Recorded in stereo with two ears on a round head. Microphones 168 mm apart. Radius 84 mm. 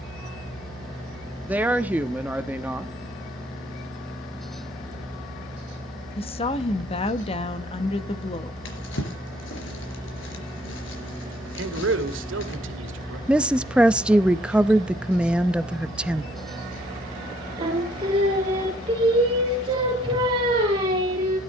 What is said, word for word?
They are human, are they not? He saw him bow down under the blow. Kinroo still continues to grow. Missus Presti recovered the command of her temper. I'm gonna be so bright.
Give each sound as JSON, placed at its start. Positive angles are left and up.
{"t": 1.4, "sound": "a woman speaking", "side_deg": -10, "distance_m": 0.8}
{"t": 6.2, "sound": "a woman speaking", "side_deg": 30, "distance_m": 1.1}
{"t": 8.7, "sound": "a drawer", "side_deg": 70, "distance_m": 3.5}
{"t": 11.6, "sound": "a man speaking", "side_deg": -75, "distance_m": 2.0}
{"t": 13.3, "sound": "a woman speaking", "side_deg": -5, "distance_m": 0.5}
{"t": 17.6, "sound": "singing", "side_deg": -25, "distance_m": 3.5}